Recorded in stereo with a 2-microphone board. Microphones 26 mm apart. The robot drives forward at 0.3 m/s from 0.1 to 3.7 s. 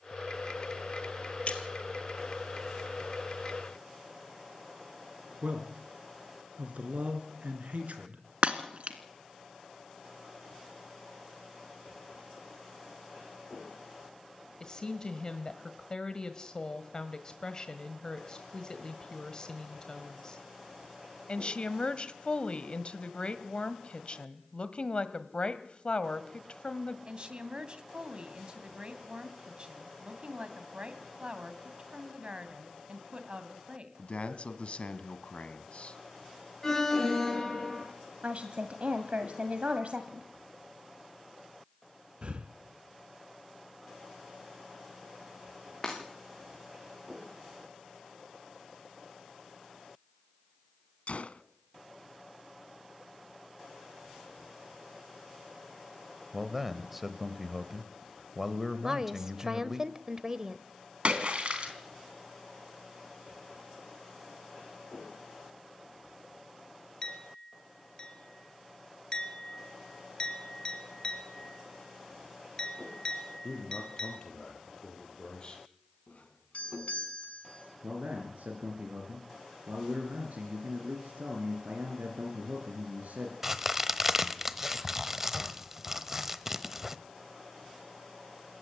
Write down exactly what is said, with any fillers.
Well, of the love and hatred It seemed to him that her clarity of soul found expression in her exquisitely pure singing tones. And she emerged fully into the great warm kitchen, looking like a bright flower picked from the And she emerged fully into the great warm kitchen, looking like a bright flower picked from the garden and put out of place. Dance of the Sandhill Cranes. I should say to Anne first, and His Honor second. Well then, said Don Quixote, while we're vaunting, Marius, you triumphant least... and radiant. We did not come to that, retorted Bryce. Well then, said Don Quixote, while we're vaunting, you can at least tell me if I am that Don Quixote whom you said...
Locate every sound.
1.5 s a splash: 50° left (ahead or behind), 3 m
5.4 s a man speaking: 65° right (ahead or behind), 3.5 m
8.4 s breaking glass: 50° right (ahead or behind), 2 m
14.6 s a woman speaking: 30° left (ahead or behind), 1.4 m
21.3 s a woman speaking: 45° left (ahead or behind), 1.6 m
27.1 s a woman speaking: 40° right (ahead or behind), 2.5 m
34.0 s a man speaking: 50° left (ahead or behind), 2.0 m
36.6 s an alarm: 15° left (ahead or behind), 7.5 m
38.2 s a woman speaking: 50° right (ahead or behind), 1.4 m
42.2 s breathing: 45° right (ahead or behind), 1.2 m
45.8 s breaking glass: 15° left (ahead or behind), 7 m
51.1 s a gunshot: 60° left (ahead or behind), 0.9 m
56.3 s a man speaking: 5° right (ahead or behind), 1.1 m
58.8 s a woman speaking: 20° right (ahead or behind), 1.0 m
61.0 s a splash: 50° right (ahead or behind), 3.5 m
67.0 s a clink: 30° left (ahead or behind), 3 m
73.4 s a man speaking: 30° left (ahead or behind), 7.5 m
76.1 s a doorbell: 60° left (ahead or behind), 5 m
77.8 s a man speaking: 75° right (ahead or behind), 4 m
83.4 s a crack: 15° right (ahead or behind), 1.1 m